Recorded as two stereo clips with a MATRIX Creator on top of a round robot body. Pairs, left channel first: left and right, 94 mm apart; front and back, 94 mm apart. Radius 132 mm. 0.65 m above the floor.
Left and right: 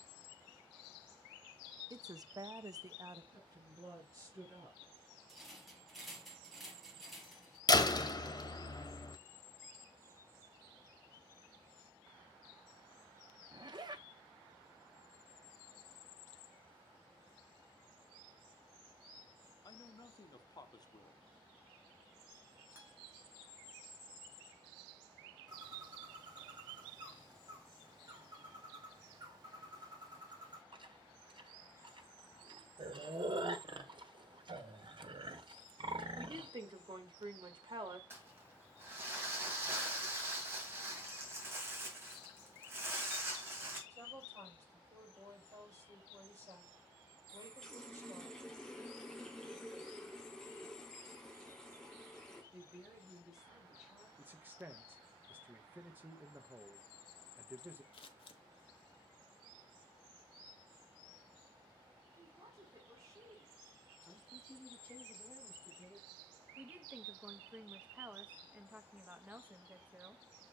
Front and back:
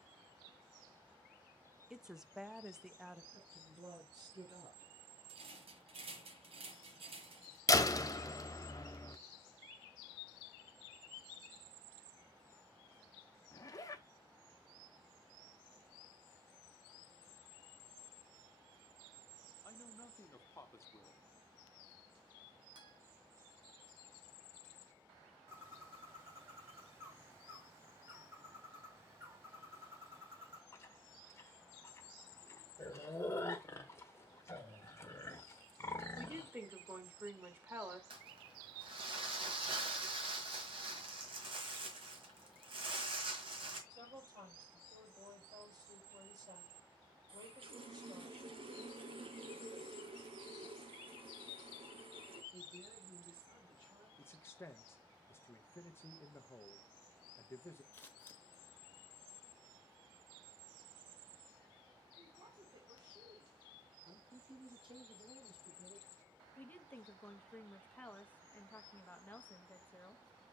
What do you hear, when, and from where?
1.9 s a woman speaking: 100° right, 0.8 m
3.3 s a woman speaking: 140° right, 4 m
5.3 s a rattle: straight behind, 0.9 m
7.7 s a door slam: 50° left, 1.2 m
13.5 s a zipper: 50° right, 0.8 m
19.6 s a man speaking: 55° left, 1.0 m
22.8 s a guitar: 160° right, 2.5 m
25.5 s a bird: 125° right, 2.5 m
30.7 s chewing: 60° right, 1.0 m
36.1 s a woman speaking: 115° right, 1.6 m
38.1 s crumpling: 155° right, 1.8 m
43.9 s a woman speaking: 140° right, 5.5 m
47.3 s a running tap: 175° left, 1.2 m
52.5 s a woman speaking: 175° right, 3.5 m
54.2 s a man speaking: 40° right, 0.8 m
57.9 s scissors: 70° left, 0.8 m
62.2 s a woman speaking: 145° right, 2 m
64.0 s a man speaking: 165° left, 2.5 m
66.6 s a woman speaking: 40° right, 1.1 m